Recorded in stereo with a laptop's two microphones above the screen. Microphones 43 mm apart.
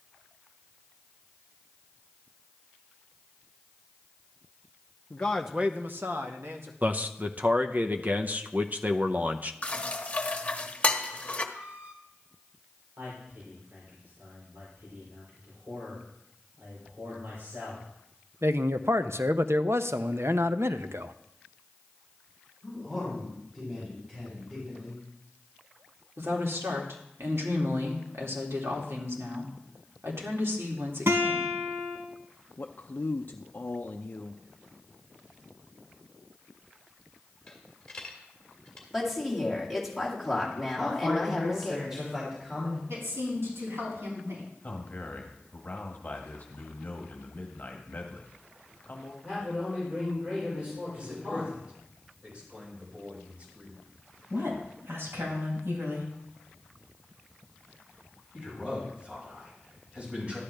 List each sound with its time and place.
5.1 s a man speaking: 35° left (ahead or behind), 0.8 m; by 6.7 s 70° right (ahead or behind), 1.9 m
6.8 s a man speaking: 40° right (ahead or behind), 0.6 m
9.6 s dishes clattering: 30° left (ahead or behind), 1.1 m
11.6 s a squeak: 45° right (ahead or behind), 1.3 m
13.0 s a man speaking: 70° right (ahead or behind), 4 m
18.4 s a man speaking: 80° right, 0.5 m
22.6 s a man speaking: 10° right (ahead or behind), 7 m
26.2 s a woman speaking: 75° right (ahead or behind), 2.5 m
31.1 s a guitar: 75° right (ahead or behind), 2.5 m
32.6 s a man speaking: 45° left (ahead or behind), 0.5 m
37.5 s a dropped coin: 15° left (ahead or behind), 1.8 m
38.9 s a woman speaking: 5° right (ahead or behind), 2.5 m
40.8 s a man speaking: 15° right (ahead or behind), 3 m
42.9 s a woman speaking: 80° right, 6.5 m
44.6 s a man speaking: 40° left (ahead or behind), 1.3 m
49.2 s a man speaking: 30° right (ahead or behind), 4.5 m
50.9 s a man speaking: 30° right (ahead or behind), 5 m
54.3 s a woman speaking: 75° right (ahead or behind), 5 m
58.3 s a man speaking: 30° right (ahead or behind), 5.5 m